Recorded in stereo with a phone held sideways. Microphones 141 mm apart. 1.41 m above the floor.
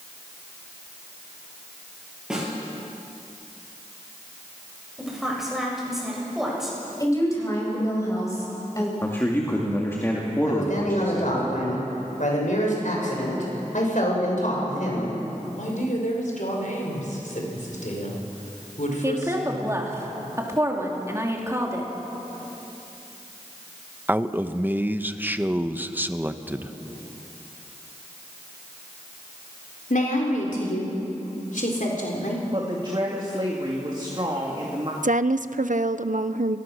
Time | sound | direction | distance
2.3 | a snare drum | 5° right (ahead or behind) | 9.5 m
5.0 | a woman speaking | centre (ahead or behind) | 8 m
7.0 | a woman speaking | 25° left (ahead or behind) | 8 m
9.0 | a man speaking | 15° left (ahead or behind) | 2 m
10.4 | a man speaking | 65° left (ahead or behind) | 6.5 m
15.6 | a woman speaking | 65° left (ahead or behind) | 5 m
19.0 | a woman speaking | 20° right (ahead or behind) | 3 m
24.1 | a man speaking | 15° right (ahead or behind) | 0.9 m
29.9 | a woman speaking | 70° left (ahead or behind) | 3.5 m
32.5 | a woman speaking | 35° right (ahead or behind) | 2.5 m
35.0 | a woman speaking | 70° right (ahead or behind) | 0.9 m